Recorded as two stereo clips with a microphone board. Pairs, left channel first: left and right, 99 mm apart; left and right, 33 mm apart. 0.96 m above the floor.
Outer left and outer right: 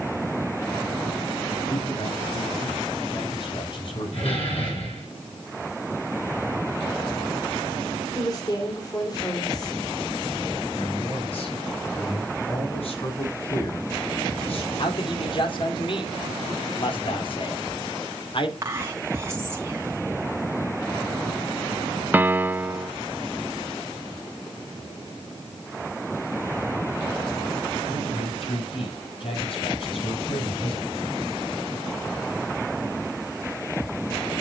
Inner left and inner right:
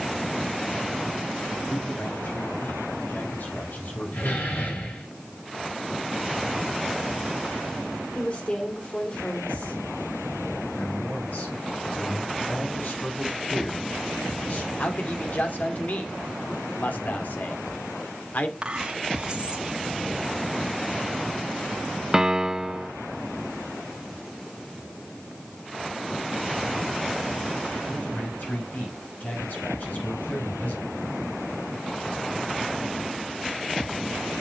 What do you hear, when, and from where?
1.7 s a man speaking: 70° left (ahead or behind), 9 m; by 4.9 s 60° left (ahead or behind), 8.5 m
4.1 s a door slam: 85° left, 10 m
8.2 s a woman speaking: 40° left (ahead or behind), 3 m
10.8 s a man speaking: 85° left, 8 m
14.8 s a man speaking: 60° left (ahead or behind), 2.5 m
18.6 s whispering: 25° right (ahead or behind), 4 m
22.1 s a piano: 20° right (ahead or behind), 0.7 m
27.9 s a man speaking: 65° left (ahead or behind), 7.5 m